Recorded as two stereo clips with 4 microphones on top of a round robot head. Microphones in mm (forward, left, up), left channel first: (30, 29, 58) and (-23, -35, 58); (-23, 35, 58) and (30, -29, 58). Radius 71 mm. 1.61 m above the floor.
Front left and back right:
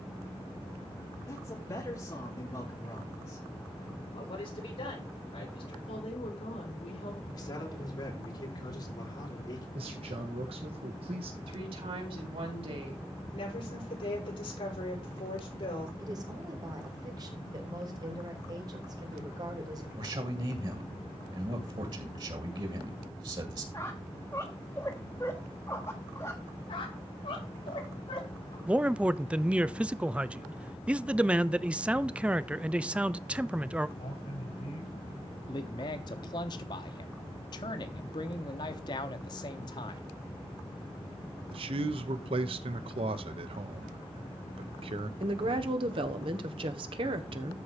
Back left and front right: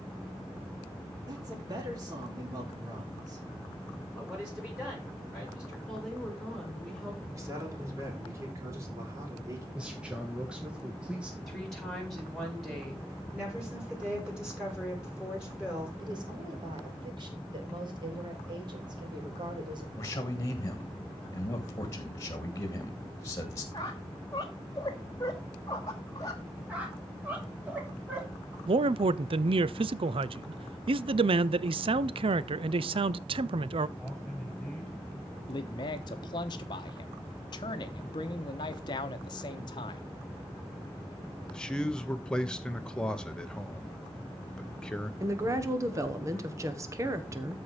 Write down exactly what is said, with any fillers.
That's a better song than Welcome Rise. But what is to be done, right, Mister Well, they were gone. We helped. He sat up in his bed and became conscious of a hot and aching. Mister John Wilkesmith, will please. Three times in one day. Never since the day of the discovery of the forged bill. It is only by a fiction that most indirect agents can be regarded as. Or shall we name him? And what fortune shall we give him? Said the star. More important than mere physical hygiene is the demand that a sound character and a sound temperament are. Ligmagta plunged by him, turning and bringing the knife down at the same time. Shoes were placed in a closet at home. Karen? In the gradual development of Jeff's character,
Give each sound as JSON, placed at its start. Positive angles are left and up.
{"t": 1.3, "sound": "a man speaking", "azimuth_deg": 0, "distance_m": 3.5}
{"t": 4.1, "sound": "a man speaking", "azimuth_deg": 30, "distance_m": 7.0}
{"t": 5.9, "sound": "a woman speaking", "azimuth_deg": 45, "distance_m": 3.0}
{"t": 7.3, "sound": "a man speaking", "azimuth_deg": 5, "distance_m": 4.5}
{"t": 9.8, "sound": "a man speaking", "azimuth_deg": -130, "distance_m": 1.5}
{"t": 11.5, "sound": "a woman speaking", "azimuth_deg": -145, "distance_m": 4.5}
{"t": 13.3, "sound": "a woman speaking", "azimuth_deg": 30, "distance_m": 7.0}
{"t": 16.0, "sound": "a woman speaking", "azimuth_deg": -85, "distance_m": 3.0}
{"t": 20.0, "sound": "a man speaking", "azimuth_deg": -165, "distance_m": 2.0}
{"t": 23.7, "sound": "a squeak", "azimuth_deg": 100, "distance_m": 1.1}
{"t": 26.7, "sound": "a squeak", "azimuth_deg": 25, "distance_m": 3.0}
{"t": 28.7, "sound": "a man speaking", "azimuth_deg": -55, "distance_m": 0.5}
{"t": 34.0, "sound": "a man speaking", "azimuth_deg": 45, "distance_m": 7.5}
{"t": 35.5, "sound": "a man speaking", "azimuth_deg": 90, "distance_m": 1.0}
{"t": 41.5, "sound": "a man speaking", "azimuth_deg": -150, "distance_m": 1.0}
{"t": 45.2, "sound": "a woman speaking", "azimuth_deg": -105, "distance_m": 1.3}